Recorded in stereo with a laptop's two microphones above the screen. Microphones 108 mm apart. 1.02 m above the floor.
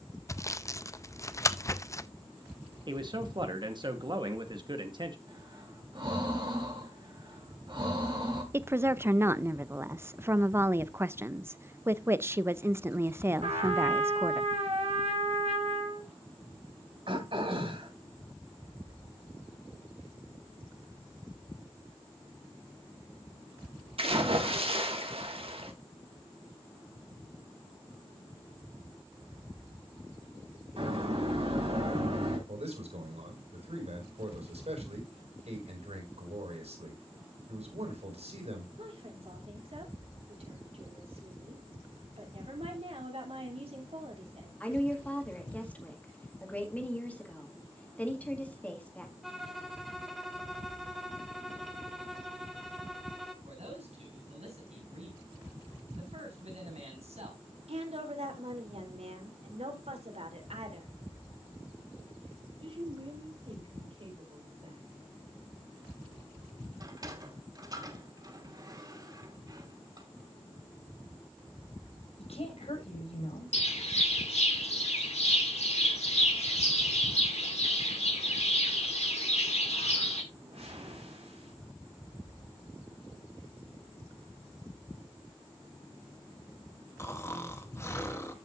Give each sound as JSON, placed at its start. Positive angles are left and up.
{"t": 0.3, "sound": "sawing", "side_deg": 30, "distance_m": 0.5}
{"t": 2.9, "sound": "a man speaking", "side_deg": -45, "distance_m": 1.0}
{"t": 5.3, "sound": "breathing", "side_deg": -45, "distance_m": 2.5}
{"t": 8.5, "sound": "a woman speaking", "side_deg": -25, "distance_m": 0.5}
{"t": 13.4, "sound": "a trumpet", "side_deg": -75, "distance_m": 2.0}
{"t": 17.1, "sound": "throat clearing", "side_deg": -55, "distance_m": 6.0}
{"t": 24.0, "sound": "a splash", "side_deg": -60, "distance_m": 1.6}
{"t": 30.8, "sound": "a door slam", "side_deg": -65, "distance_m": 4.5}
{"t": 32.5, "sound": "a man speaking", "side_deg": -80, "distance_m": 5.5}
{"t": 38.8, "sound": "a woman speaking", "side_deg": -65, "distance_m": 3.0}
{"t": 44.6, "sound": "a woman speaking", "side_deg": 15, "distance_m": 1.9}
{"t": 49.2, "sound": "a violin", "side_deg": 0, "distance_m": 0.8}
{"t": 53.5, "sound": "a man speaking", "side_deg": -80, "distance_m": 5.5}
{"t": 57.7, "sound": "a woman speaking", "side_deg": -75, "distance_m": 3.0}
{"t": 62.6, "sound": "a woman speaking", "side_deg": -55, "distance_m": 5.5}
{"t": 66.8, "sound": "a sliding door", "side_deg": -40, "distance_m": 2.5}
{"t": 72.2, "sound": "a woman speaking", "side_deg": 75, "distance_m": 4.5}
{"t": 73.5, "sound": "a bird", "side_deg": 85, "distance_m": 2.0}
{"t": 80.3, "sound": "a whoosh", "side_deg": -75, "distance_m": 2.5}
{"t": 87.0, "sound": "snoring", "side_deg": 25, "distance_m": 0.9}